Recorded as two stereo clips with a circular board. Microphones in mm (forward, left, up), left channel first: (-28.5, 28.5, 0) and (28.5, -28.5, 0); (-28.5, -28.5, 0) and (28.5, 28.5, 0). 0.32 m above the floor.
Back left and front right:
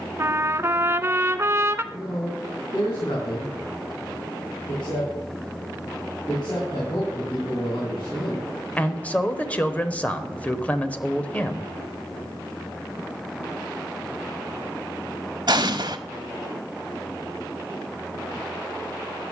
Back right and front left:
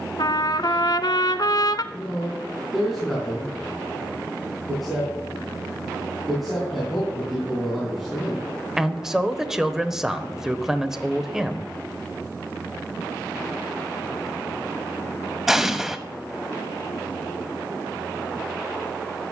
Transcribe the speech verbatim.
There's nothing except, except I hope that people will understand. And so the children sung through Clement's old hymn.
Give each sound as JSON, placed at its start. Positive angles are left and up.
{"t": 0.2, "sound": "a trumpet", "azimuth_deg": -100, "distance_m": 0.6}
{"t": 1.9, "sound": "a man speaking", "azimuth_deg": 135, "distance_m": 4.0}
{"t": 8.8, "sound": "a man speaking", "azimuth_deg": 120, "distance_m": 0.8}
{"t": 15.5, "sound": "an explosion", "azimuth_deg": -40, "distance_m": 0.7}